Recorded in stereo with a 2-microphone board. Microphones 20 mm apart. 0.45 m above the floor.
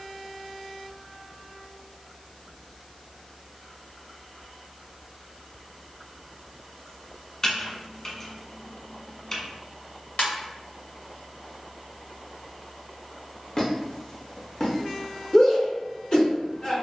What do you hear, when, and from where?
7.4 s typing on a keyboard: 20° left (ahead or behind), 0.6 m
10.2 s a ringtone: 60° left (ahead or behind), 0.9 m
13.6 s a squeak: 30° left (ahead or behind), 0.7 m
15.3 s a shout: 30° left (ahead or behind), 0.9 m